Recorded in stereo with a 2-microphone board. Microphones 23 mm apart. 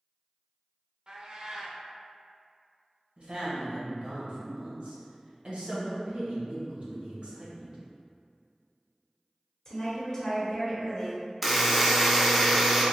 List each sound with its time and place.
1.1 s a cat meowing: 40° right (ahead or behind), 0.6 m
3.2 s a woman speaking: 55° right (ahead or behind), 1.4 m
9.7 s a woman speaking: 25° left (ahead or behind), 1.6 m
11.4 s a buzzer: 10° right (ahead or behind), 0.6 m